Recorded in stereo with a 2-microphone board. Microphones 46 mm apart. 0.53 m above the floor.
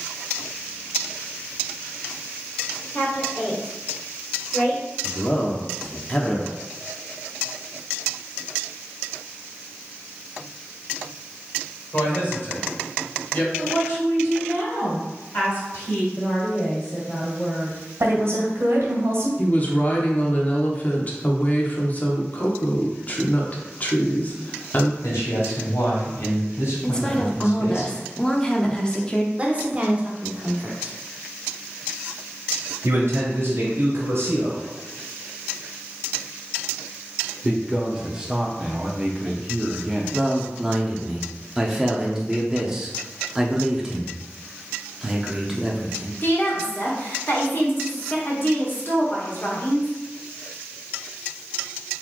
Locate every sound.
2.9 s a woman speaking: 35° left (ahead or behind), 1.9 m
5.0 s a man speaking: 20° left (ahead or behind), 0.8 m
11.9 s a man speaking: 50° left (ahead or behind), 1.7 m
13.6 s a woman speaking: 50° left (ahead or behind), 2.5 m
16.2 s a woman speaking: 35° left (ahead or behind), 2 m
18.0 s a woman speaking: 65° right (ahead or behind), 2.0 m
19.4 s a woman speaking: 35° left (ahead or behind), 0.8 m
25.0 s a man speaking: 70° left (ahead or behind), 2 m
26.8 s a woman speaking: 15° left (ahead or behind), 0.7 m
29.4 s a woman speaking: 25° right (ahead or behind), 1.1 m
32.8 s a man speaking: 60° right (ahead or behind), 1.7 m
37.4 s a man speaking: 15° right (ahead or behind), 0.9 m
40.1 s a man speaking: 10° right (ahead or behind), 0.7 m
46.2 s a woman speaking: 45° left (ahead or behind), 1.3 m